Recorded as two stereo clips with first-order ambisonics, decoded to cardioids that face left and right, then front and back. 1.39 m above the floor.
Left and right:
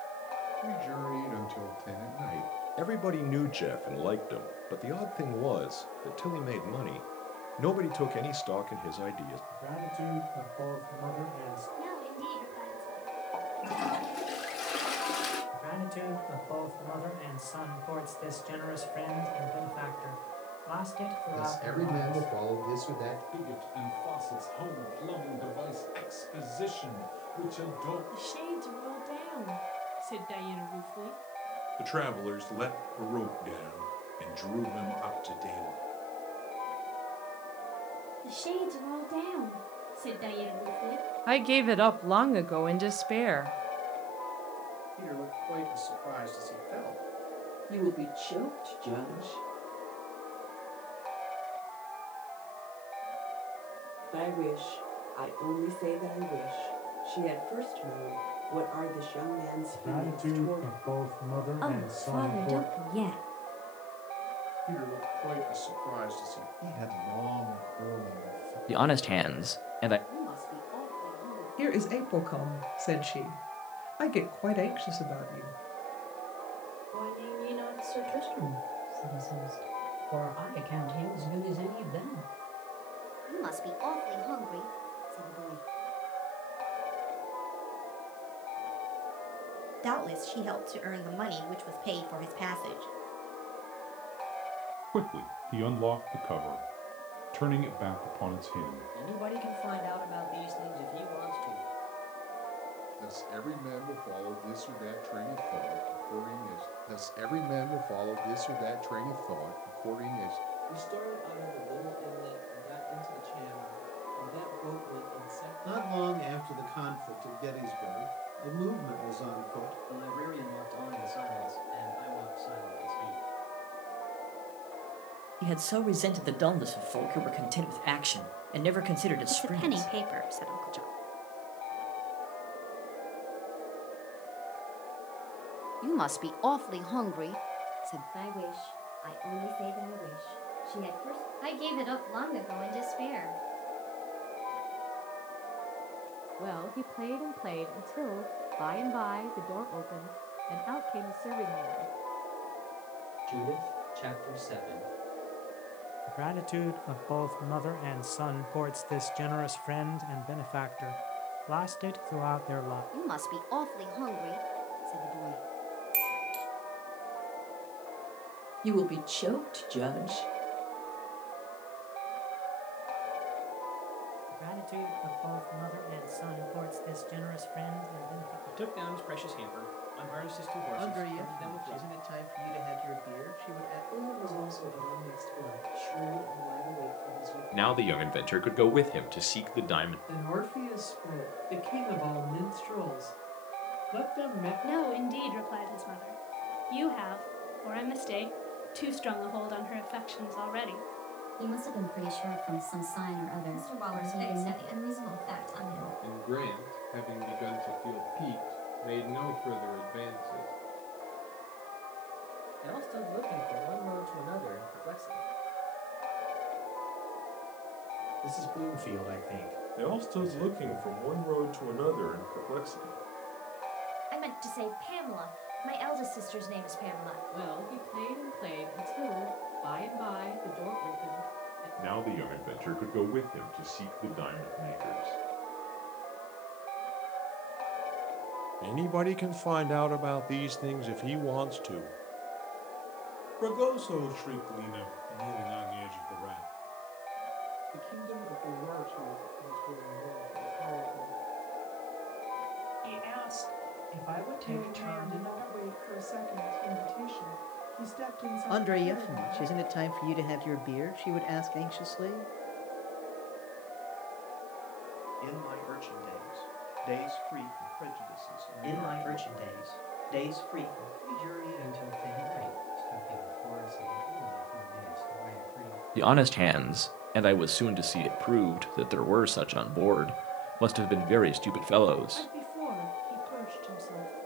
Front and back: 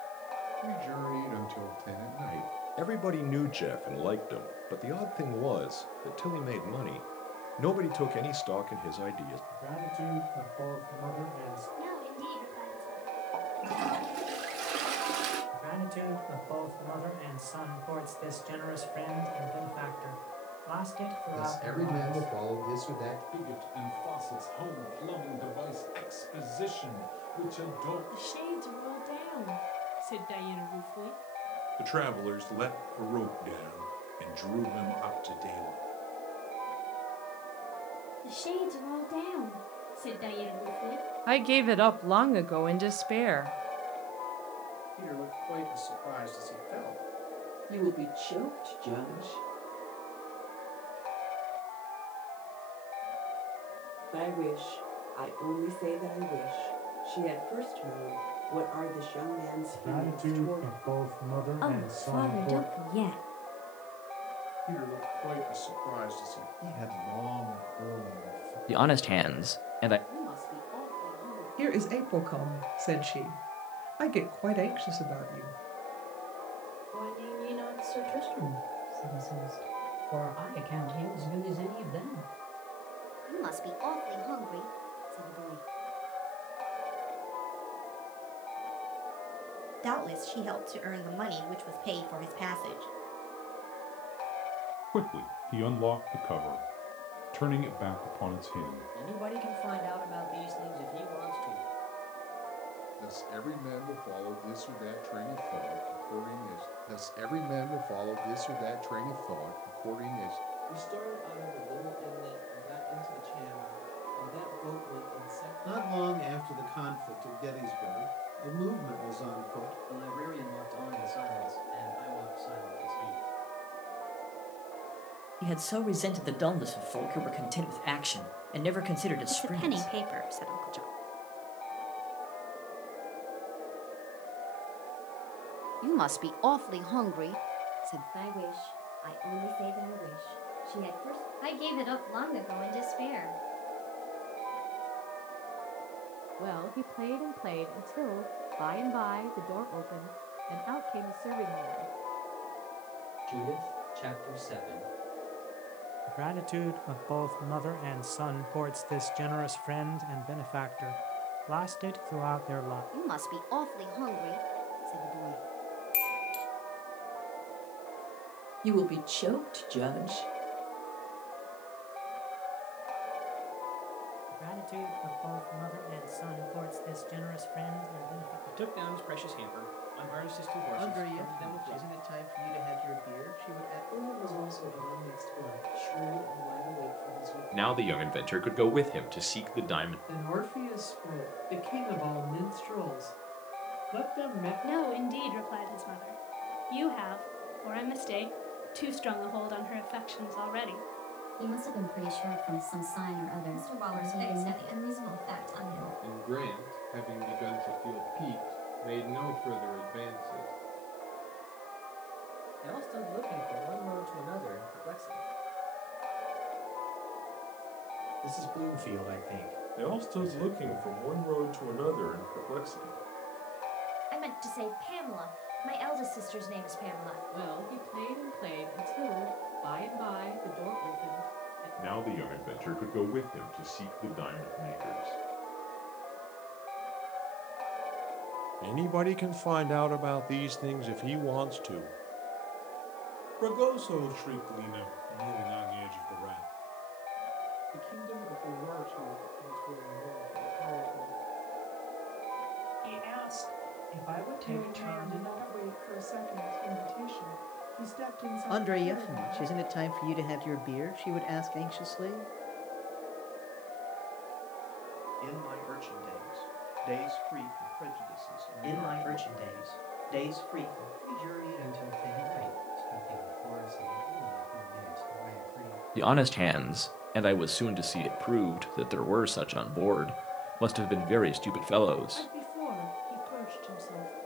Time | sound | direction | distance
0.6 | a man speaking | 170° left | 1.8 m
2.8 | a man speaking | 45° left | 0.9 m
9.5 | a man speaking | 120° right | 4.5 m
11.8 | a woman speaking | 170° left | 5 m
13.3 | a toilet flushing | 150° left | 2.5 m
15.5 | a man speaking | 145° left | 3 m
21.3 | a man speaking | 105° right | 4.5 m
23.3 | a man speaking | 35° left | 3.5 m
28.1 | a woman speaking | 10° right | 1.8 m
31.8 | a man speaking | straight behind | 1.6 m
38.2 | a woman speaking | 40° right | 3 m
41.3 | a woman speaking | 145° right | 0.7 m
45.0 | a man speaking | 40° right | 4 m
47.7 | a woman speaking | 150° right | 3.5 m
54.1 | a woman speaking | 135° right | 4.5 m
59.7 | a man speaking | 160° left | 3.5 m
61.6 | a woman speaking | 5° left | 1.0 m
64.7 | a man speaking | 35° right | 2.5 m
66.6 | a man speaking | 85° right | 2.5 m
68.7 | a man speaking | 30° left | 0.5 m
70.1 | a woman speaking | 75° left | 3 m
71.6 | a woman speaking | 135° left | 1.4 m
76.9 | a woman speaking | 120° right | 5.5 m
83.3 | a woman speaking | 155° right | 1.1 m
89.8 | a woman speaking | 130° right | 1.7 m
94.9 | a man speaking | 40° right | 0.7 m
98.9 | a man speaking | 90° left | 2.5 m
103.0 | a man speaking | 35° right | 1.5 m
106.9 | a man speaking | 130° right | 0.9 m
110.7 | a woman speaking | 115° right | 5 m
115.6 | a man speaking | 120° right | 4 m
119.9 | a man speaking | 70° left | 3 m
125.4 | a man speaking | 85° right | 1.3 m
129.3 | a woman speaking | 130° right | 0.7 m
135.8 | a woman speaking | 170° left | 0.5 m
138.1 | a woman speaking | straight behind | 1.5 m
141.4 | a woman speaking | 15° right | 2.5 m
146.4 | a woman speaking | 170° right | 0.5 m
153.3 | a man speaking | 120° right | 5.5 m
156.1 | a man speaking | 130° left | 0.5 m
162.9 | a woman speaking | 150° right | 0.7 m
165.9 | a chime | 35° right | 1.4 m
168.6 | a woman speaking | 155° right | 1.9 m
174.3 | a man speaking | 70° right | 1.4 m
178.5 | a man speaking | 175° left | 1.8 m
180.8 | a man speaking | 135° right | 1.7 m
183.9 | a woman speaking | 35° right | 4 m
187.5 | a man speaking | 95° left | 1.1 m
190.1 | a woman speaking | 40° left | 3.5 m
194.6 | a woman speaking | 40° left | 1.3 m
201.4 | a woman speaking | 130° right | 4 m
203.5 | a woman speaking | 170° left | 5 m
206.0 | a man speaking | 120° left | 1.7 m
212.6 | a man speaking | 125° right | 3.5 m
218.2 | a man speaking | straight behind | 3 m
219.8 | a man speaking | 120° right | 2 m
224.1 | a woman speaking | 110° right | 2.0 m
227.3 | a woman speaking | 170° right | 3.5 m
231.8 | a man speaking | 65° right | 1.0 m
238.6 | a man speaking | 150° right | 0.6 m
243.4 | a man speaking | 160° left | 1.6 m
247.7 | a woman speaking | 120° right | 4.5 m
252.8 | a woman speaking | 120° right | 5.5 m
254.4 | a woman speaking | 155° right | 3.5 m
258.5 | a man speaking | 65° left | 0.7 m
265.2 | a man speaking | 105° left | 1.6 m
268.6 | a man speaking | 40° left | 3.5 m
271.0 | a man speaking | 165° left | 5 m
275.9 | a man speaking | 90° right | 0.7 m
282.1 | a woman speaking | 45° right | 1.2 m